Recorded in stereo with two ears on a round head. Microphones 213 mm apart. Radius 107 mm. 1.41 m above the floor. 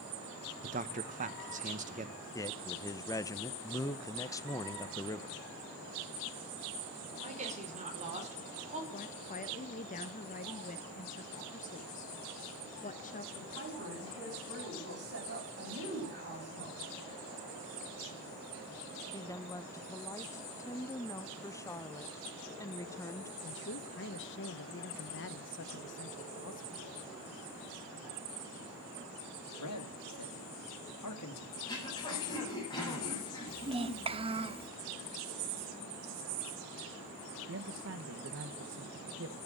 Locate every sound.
0.6 s a man speaking: 35° right (ahead or behind), 1.1 m
2.4 s a man speaking: 15° left (ahead or behind), 0.8 m
7.2 s a woman speaking: 30° right (ahead or behind), 4.5 m
8.9 s a woman speaking: 35° left (ahead or behind), 0.9 m
13.3 s a woman speaking: 50° right (ahead or behind), 7.5 m
19.1 s a woman speaking: 15° left (ahead or behind), 0.7 m
23.4 s a man speaking: 50° left (ahead or behind), 0.9 m
29.6 s a man speaking: 90° left, 2.5 m
31.6 s throat clearing: 15° left (ahead or behind), 8 m
33.5 s a child speaking: 25° right (ahead or behind), 1.1 m
37.5 s a man speaking: 60° right (ahead or behind), 1.6 m